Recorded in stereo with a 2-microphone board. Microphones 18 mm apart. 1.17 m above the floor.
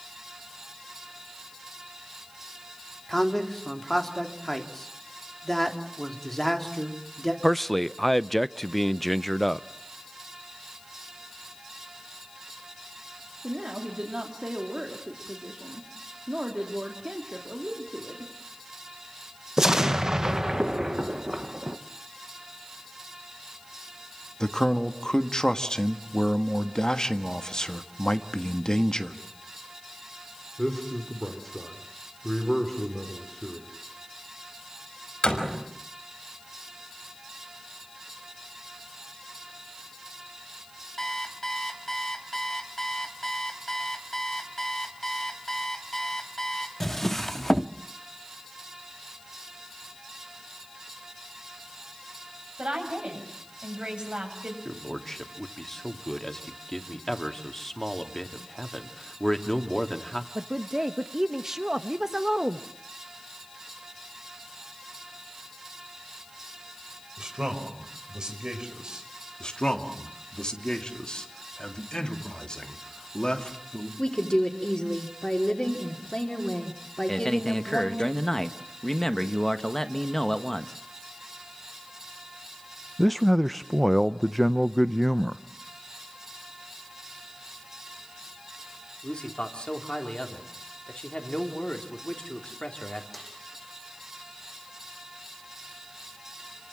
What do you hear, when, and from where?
3.1 s a man speaking: 15° left (ahead or behind), 3.5 m
7.4 s a man speaking: 10° left (ahead or behind), 0.6 m
13.4 s a woman speaking: 50° right (ahead or behind), 3 m
19.6 s an explosion: 30° right (ahead or behind), 1.4 m
24.4 s a man speaking: 40° left (ahead or behind), 1.5 m
30.6 s a man speaking: 10° left (ahead or behind), 3.5 m
35.2 s a door slam: 60° left (ahead or behind), 6 m
41.0 s an alarm clock: 25° left (ahead or behind), 3 m
46.8 s a drawer: 15° left (ahead or behind), 0.7 m
52.6 s a woman speaking: 85° right, 8 m
54.6 s a man speaking: 25° left (ahead or behind), 2.5 m
60.4 s a woman speaking: 30° right (ahead or behind), 1.0 m
67.2 s a man speaking: 50° right (ahead or behind), 6 m
69.4 s a man speaking: 55° left (ahead or behind), 3 m
74.0 s a woman speaking: 60° left (ahead or behind), 3 m
77.1 s a man speaking: 25° left (ahead or behind), 1.6 m
83.0 s a man speaking: 5° left (ahead or behind), 0.6 m
89.0 s a man speaking: 80° left, 3.5 m
93.1 s a snare drum: 5° left (ahead or behind), 9.5 m